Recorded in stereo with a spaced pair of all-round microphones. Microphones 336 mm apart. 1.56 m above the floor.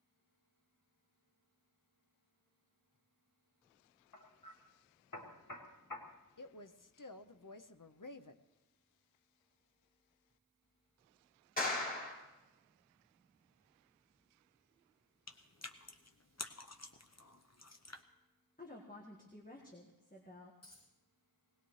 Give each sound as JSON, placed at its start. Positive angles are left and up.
{"t": 4.1, "sound": "hammering", "side_deg": 70, "distance_m": 1.5}
{"t": 6.4, "sound": "a woman speaking", "side_deg": 65, "distance_m": 0.7}
{"t": 11.6, "sound": "a clap", "side_deg": 25, "distance_m": 4.5}
{"t": 15.3, "sound": "chewing", "side_deg": 50, "distance_m": 0.9}
{"t": 18.6, "sound": "a woman speaking", "side_deg": 25, "distance_m": 1.6}
{"t": 20.6, "sound": "a dropped coin", "side_deg": 45, "distance_m": 9.0}